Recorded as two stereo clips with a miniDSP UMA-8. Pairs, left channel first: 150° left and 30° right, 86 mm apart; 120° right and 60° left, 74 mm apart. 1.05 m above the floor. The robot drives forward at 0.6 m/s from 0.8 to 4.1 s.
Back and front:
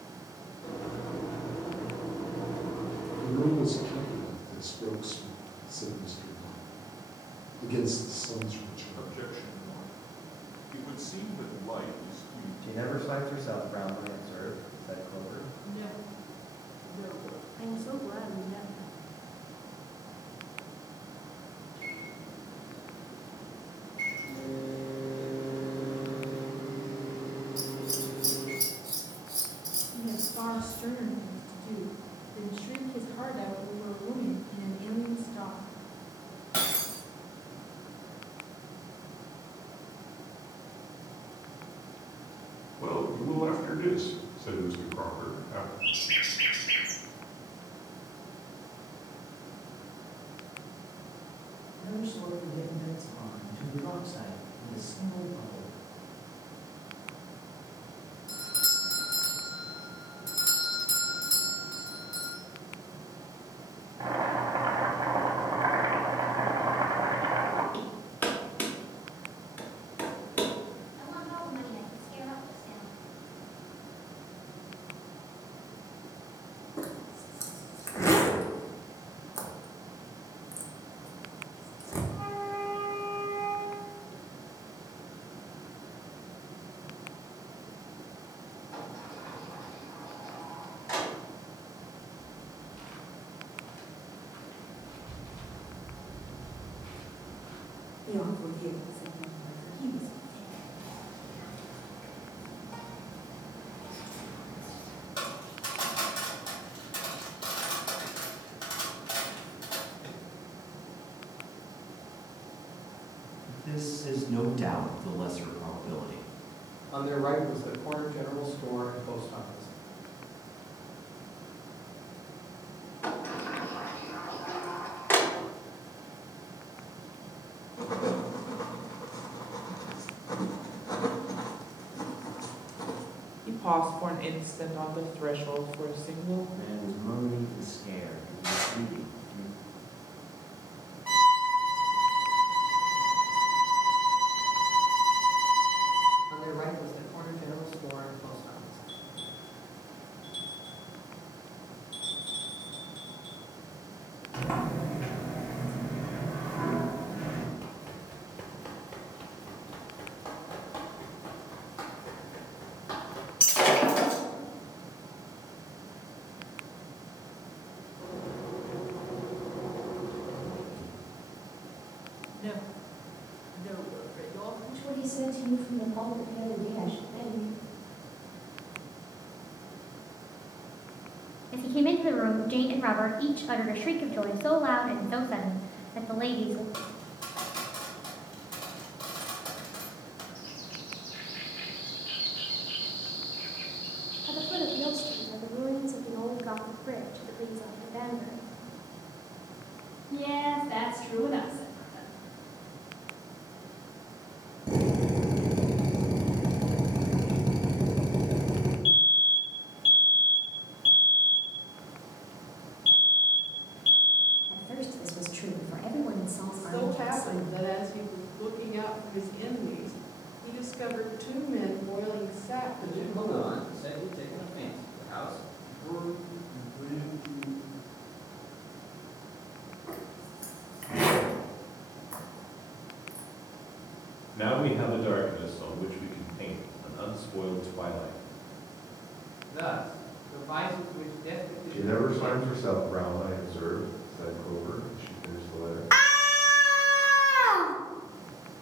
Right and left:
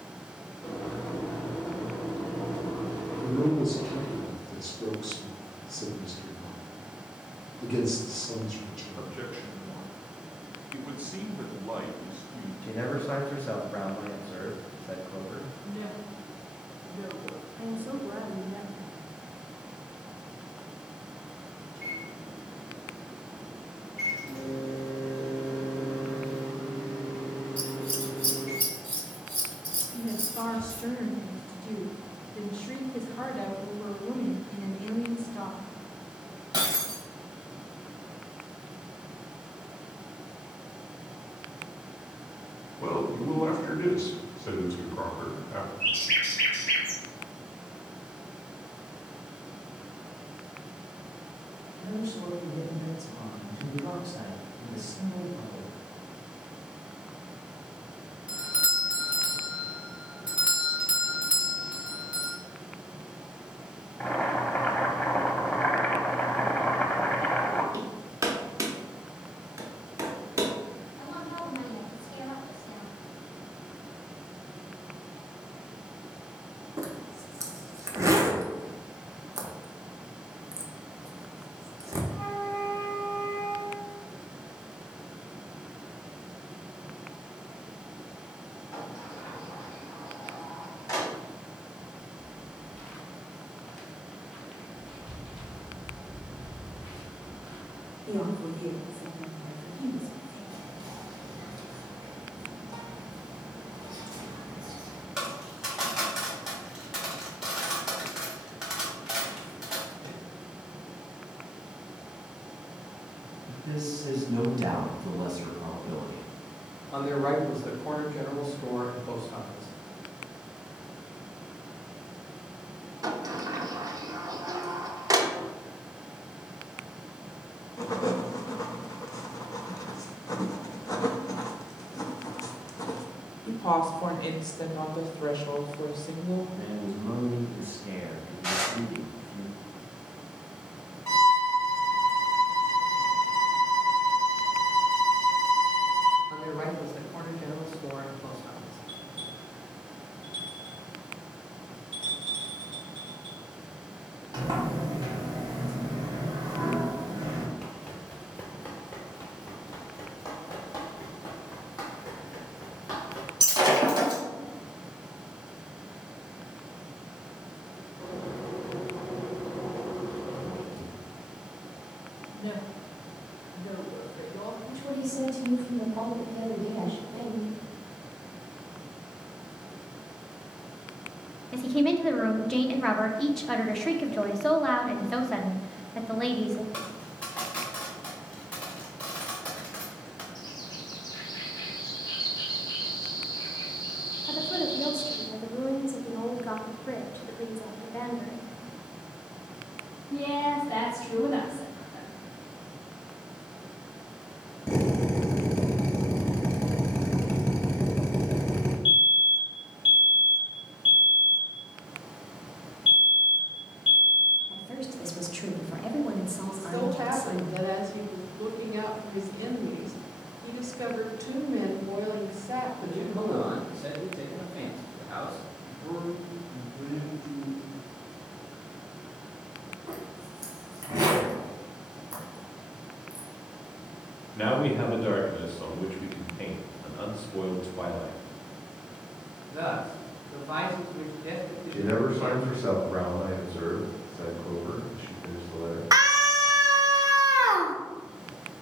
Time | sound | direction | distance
0.6 | boiling | 160° left | 1.1 m
3.2 | a man speaking | 140° left | 1.7 m
9.0 | a man speaking | 125° left | 0.7 m
12.6 | a man speaking | 175° left | 0.8 m
15.6 | a woman speaking | 165° left | 1.2 m
17.6 | a woman speaking | 85° left | 0.6 m
21.8 | a microwave | 150° left | 1.8 m
27.6 | scissors | 60° right | 0.9 m
29.9 | a woman speaking | 160° left | 1.2 m
36.5 | breaking glass | 90° left | 1.5 m
42.8 | a man speaking | 170° right | 1.6 m
45.8 | a bird | 175° left | 1.4 m
51.8 | a man speaking | 100° left | 2 m
58.3 | a doorbell | 130° left | 0.7 m
64.0 | boiling | 55° right | 0.6 m
67.7 | hammering | 90° left | 0.7 m
71.0 | a woman speaking | 110° right | 0.9 m
76.8 | a zipper | 100° left | 0.7 m
82.1 | a flute | 155° right | 0.9 m
88.7 | a sliding door | 160° right | 1.8 m
91.8 | footsteps | 80° right | 1.2 m
98.1 | a woman speaking | 120° left | 2 m
100.5 | whispering | 80° left | 1.3 m
105.2 | a dropped coin | 140° left | 1.3 m
110.0 | a microwave | 80° left | 1.3 m
113.5 | a man speaking | 65° left | 1.0 m
116.9 | a man speaking | 155° left | 1.9 m
123.0 | a sliding door | 85° left | 0.5 m
127.8 | writing | 165° right | 0.5 m
133.5 | a woman speaking | 100° right | 0.7 m
136.5 | a man speaking | 5° left | 0.7 m
138.4 | dishes clattering | 155° left | 2 m
141.1 | a violin | 90° right | 1.0 m
146.3 | a man speaking | 160° left | 1.1 m
148.9 | a bell | 160° left | 1.7 m
154.3 | a sliding door | 85° left | 1.5 m
157.6 | running footsteps | 50° right | 1.1 m
163.4 | breaking glass | 80° left | 1.6 m
168.0 | boiling | 165° left | 1.3 m
170.7 | a thud | 90° left | 2 m
172.3 | a woman speaking | 125° right | 0.8 m
174.7 | a woman speaking | 95° left | 2 m
181.5 | a woman speaking | 165° left | 0.5 m
186.7 | a dropped coin | 170° left | 1.3 m
190.3 | a bird | 140° right | 0.7 m
194.3 | a woman speaking | 75° right | 0.6 m
200.1 | a woman speaking | 160° right | 2 m
204.7 | a drill | 65° right | 0.8 m
208.8 | a fire alarm | 15° left | 1.0 m
214.5 | a woman speaking | 160° left | 0.7 m
216.5 | a woman speaking | 100° left | 0.8 m
222.8 | a man speaking | 125° left | 0.6 m
225.6 | a man speaking | 115° left | 0.9 m
229.9 | a zipper | 75° left | 1.3 m
234.3 | a man speaking | 170° left | 1.0 m
239.5 | a man speaking | 115° left | 1.3 m
241.7 | a man speaking | 120° left | 1.1 m
245.9 | a scream | 95° left | 0.8 m